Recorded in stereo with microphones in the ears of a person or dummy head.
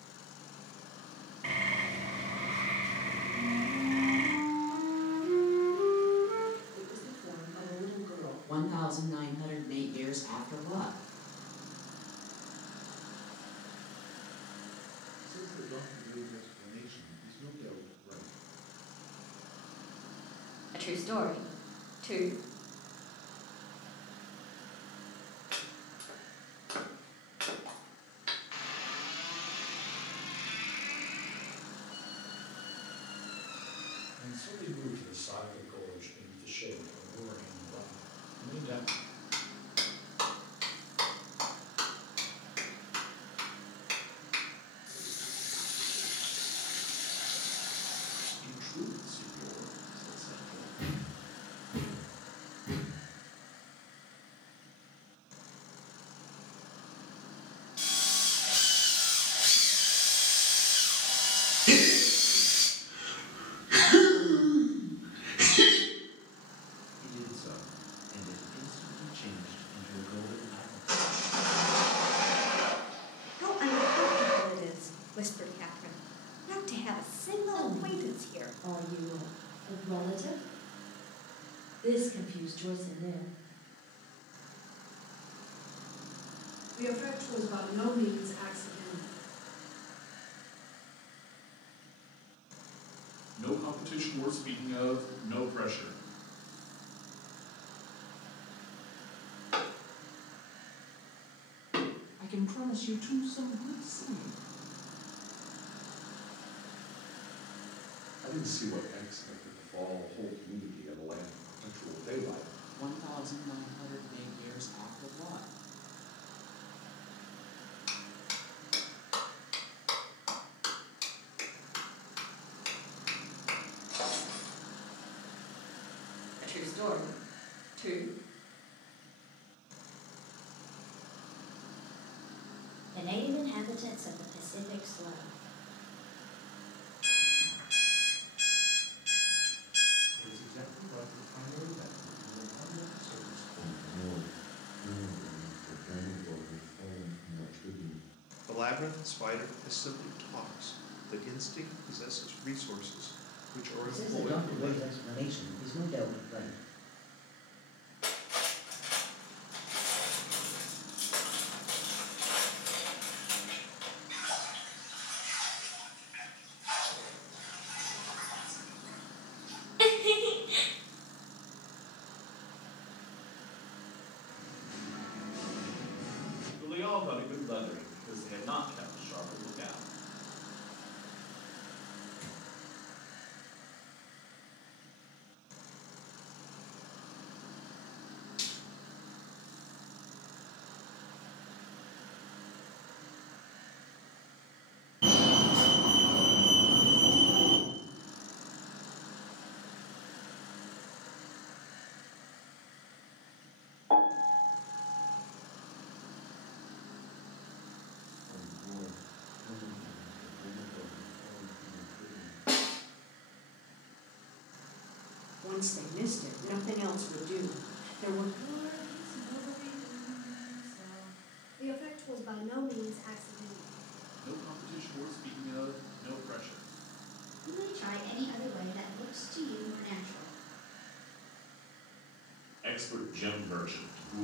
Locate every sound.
1.4 s a bird: 35° right (ahead or behind), 0.5 m
3.3 s a flute: 40° right (ahead or behind), 0.7 m
6.7 s a woman speaking: 65° right (ahead or behind), 1.1 m
8.4 s a woman speaking: 55° left (ahead or behind), 1.1 m
15.2 s a man speaking: 70° right (ahead or behind), 0.6 m
20.7 s a woman speaking: centre (ahead or behind), 0.7 m
25.5 s chopping: 50° right (ahead or behind), 0.6 m
28.5 s a squeak: 25° left (ahead or behind), 0.6 m
34.2 s a man speaking: 15° right (ahead or behind), 1.4 m
38.9 s a clap: 65° right (ahead or behind), 1.5 m
44.9 s a running tap: 40° left (ahead or behind), 0.6 m
48.4 s a man speaking: 45° right (ahead or behind), 1.9 m
50.8 s a thud: 60° right (ahead or behind), 1.3 m
57.8 s a drill: 10° left (ahead or behind), 1.2 m
61.7 s a gasp: 80° right, 1.7 m
67.0 s a man speaking: 70° left (ahead or behind), 1.4 m
70.9 s sawing: 85° right, 1.6 m
73.4 s a woman speaking: 45° left (ahead or behind), 0.6 m
77.5 s a woman speaking: 60° right (ahead or behind), 1.8 m
86.8 s a woman speaking: 20° right (ahead or behind), 1.7 m
93.4 s a man speaking: 70° left (ahead or behind), 1.4 m
99.5 s a clap: 15° right (ahead or behind), 1.8 m
102.2 s a woman speaking: 50° left (ahead or behind), 0.6 m
108.2 s a man speaking: 80° right, 1.8 m
112.8 s a woman speaking: 20° left (ahead or behind), 0.5 m
117.9 s a clap: 75° left (ahead or behind), 1.4 m
123.9 s a drawer: 40° left (ahead or behind), 1.2 m
126.4 s a woman speaking: 65° right (ahead or behind), 0.8 m
132.9 s a woman speaking: 25° right (ahead or behind), 0.7 m
137.0 s an alarm clock: 40° right (ahead or behind), 1.4 m
140.2 s a man speaking: 60° right (ahead or behind), 0.9 m
143.6 s a man speaking: 45° left (ahead or behind), 1.1 m
148.5 s a man speaking: 50° left (ahead or behind), 0.5 m
153.8 s a man speaking: 5° right (ahead or behind), 0.6 m
158.0 s cutlery clinking: 60° left (ahead or behind), 0.9 m
164.1 s a splash: 80° right, 1.9 m
169.8 s a giggle: 25° right (ahead or behind), 0.6 m
174.2 s singing: 70° left (ahead or behind), 0.9 m
176.6 s a man speaking: 10° right (ahead or behind), 1.4 m
182.2 s a thud: 45° left (ahead or behind), 1.0 m
188.4 s a splash: 30° left (ahead or behind), 1.0 m
195.0 s a fire alarm: 35° right (ahead or behind), 1.1 m
203.9 s a piano: 30° right (ahead or behind), 0.7 m
208.3 s a man speaking: 75° right (ahead or behind), 1.5 m
212.5 s a snare drum: 10° left (ahead or behind), 0.6 m
215.4 s a woman speaking: 40° right (ahead or behind), 0.6 m
218.3 s a woman speaking: 65° right (ahead or behind), 2.0 m
221.6 s a woman speaking: 55° left (ahead or behind), 0.8 m
224.2 s a man speaking: 50° right (ahead or behind), 1.6 m
227.4 s a woman speaking: 80° right, 0.9 m
232.6 s a man speaking: 35° right (ahead or behind), 1.6 m